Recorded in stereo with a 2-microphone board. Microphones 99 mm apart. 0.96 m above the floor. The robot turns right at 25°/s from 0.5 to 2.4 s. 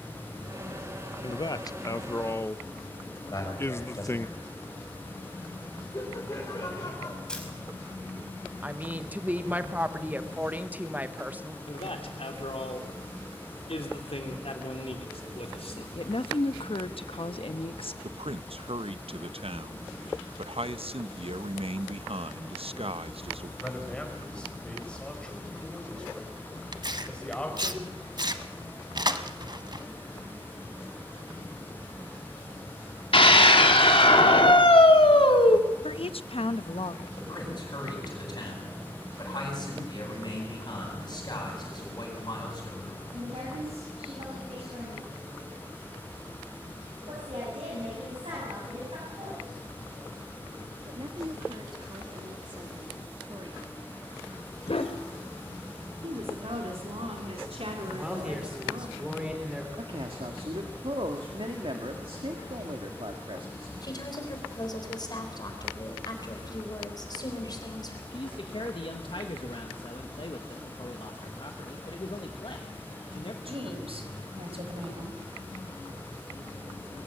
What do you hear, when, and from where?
1.2 s a man speaking: 45° left (ahead or behind), 0.6 m; by 4.3 s 25° left (ahead or behind), 0.6 m
3.3 s a man speaking: 40° left (ahead or behind), 5.5 m
5.9 s laughter: 35° left (ahead or behind), 3 m
7.3 s a camera shutter: 10° left (ahead or behind), 5 m
8.6 s a woman speaking: 15° right (ahead or behind), 1.0 m
11.7 s a man speaking: 75° left (ahead or behind), 3 m
15.9 s a woman speaking: 65° left (ahead or behind), 1.1 m
18.0 s a man speaking: 70° right (ahead or behind), 0.5 m
23.6 s a man speaking: 10° left (ahead or behind), 4.5 m
26.7 s tearing paper: 45° right (ahead or behind), 1.1 m
33.1 s a scream: 65° left (ahead or behind), 2.5 m
35.8 s a woman speaking: 70° left (ahead or behind), 0.8 m
37.2 s a man speaking: 45° left (ahead or behind), 8.5 m
43.1 s a woman speaking: 80° right, 7 m
47.1 s a woman speaking: 65° right (ahead or behind), 7 m
50.8 s a woman speaking: 50° right (ahead or behind), 1.9 m
54.7 s a dog barking: 80° left, 1.8 m
56.0 s a woman speaking: 75° right (ahead or behind), 3 m
57.9 s a man speaking: 10° right (ahead or behind), 3.5 m
59.8 s a man speaking: 65° right (ahead or behind), 1.8 m
63.8 s a woman speaking: 45° left (ahead or behind), 4 m
68.1 s a man speaking: 60° left (ahead or behind), 1.5 m
73.5 s a woman speaking: 70° right (ahead or behind), 4 m